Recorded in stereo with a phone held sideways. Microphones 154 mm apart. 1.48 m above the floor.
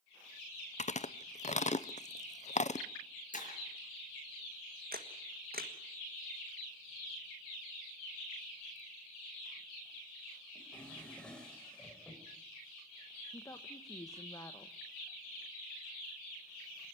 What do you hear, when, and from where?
0.8 s chewing: 50° left (ahead or behind), 0.6 m
3.3 s breaking glass: 55° left (ahead or behind), 6 m
4.9 s a camera shutter: 80° right, 1.5 m
10.6 s a drawer: 5° left (ahead or behind), 4.5 m
13.3 s a woman speaking: 20° left (ahead or behind), 1.0 m